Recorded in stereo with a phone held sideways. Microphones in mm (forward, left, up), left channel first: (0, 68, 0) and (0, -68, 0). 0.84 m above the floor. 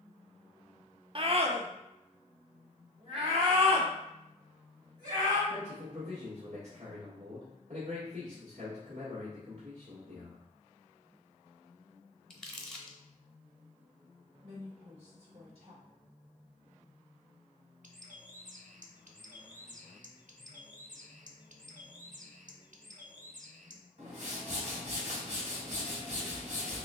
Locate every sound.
1.1 s a scream: 40° right (ahead or behind), 0.6 m
5.5 s a man speaking: 55° right (ahead or behind), 1.4 m
12.3 s crumpling: 5° left (ahead or behind), 0.8 m
14.4 s a woman speaking: 45° right (ahead or behind), 2.5 m
17.8 s a bird: 70° right (ahead or behind), 0.6 m
24.0 s a whoosh: 60° right (ahead or behind), 1.8 m